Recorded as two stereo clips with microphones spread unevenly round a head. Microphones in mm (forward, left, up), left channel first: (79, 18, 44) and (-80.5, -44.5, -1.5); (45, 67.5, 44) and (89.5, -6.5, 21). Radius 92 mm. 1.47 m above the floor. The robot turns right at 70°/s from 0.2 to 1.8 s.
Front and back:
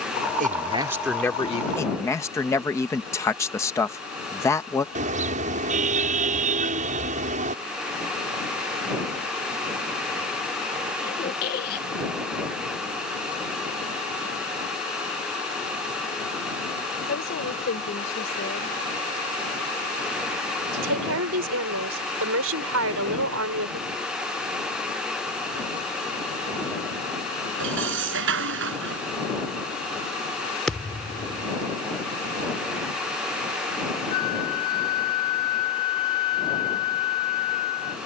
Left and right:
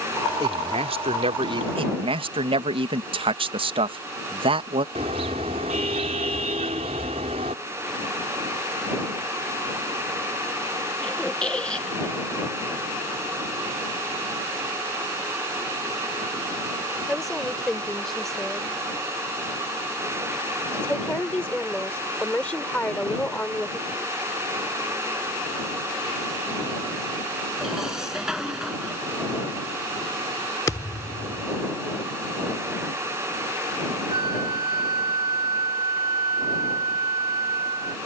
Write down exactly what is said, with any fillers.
A master never even a master never even touched the stuff. That was I was only thinking, she said. To take care of these animals, the merchant hired a little army of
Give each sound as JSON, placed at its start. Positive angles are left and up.
{"t": 0.4, "sound": "a man speaking", "azimuth_deg": -115}
{"t": 1.8, "sound": "a man speaking", "azimuth_deg": -55}
{"t": 5.0, "sound": "a car horn", "azimuth_deg": -105}
{"t": 11.0, "sound": "a squeak", "azimuth_deg": 50}
{"t": 17.1, "sound": "a woman speaking", "azimuth_deg": 35}
{"t": 20.7, "sound": "a woman speaking", "azimuth_deg": -160}
{"t": 27.6, "sound": "dishes clattering", "azimuth_deg": -145}
{"t": 30.7, "sound": "a thud", "azimuth_deg": 95}
{"t": 34.1, "sound": "a flute", "azimuth_deg": -45}